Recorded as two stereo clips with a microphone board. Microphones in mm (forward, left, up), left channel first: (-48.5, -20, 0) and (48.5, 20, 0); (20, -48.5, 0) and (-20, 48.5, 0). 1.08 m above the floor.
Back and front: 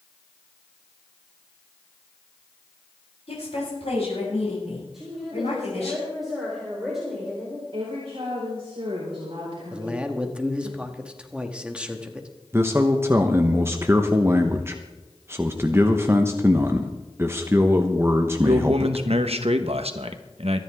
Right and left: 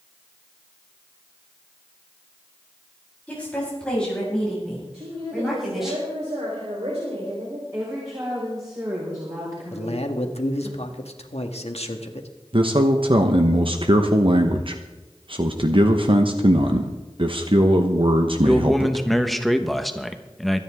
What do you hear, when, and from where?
3.3 s a woman speaking: 145° right, 8.5 m; by 5.9 s 160° right, 7.5 m
4.9 s a woman speaking: 110° left, 4 m
7.7 s a woman speaking: 55° left, 4.5 m
9.7 s a man speaking: 60° right, 1.5 m
12.5 s a man speaking: 85° left, 1.0 m
18.4 s a man speaking: 20° left, 1.1 m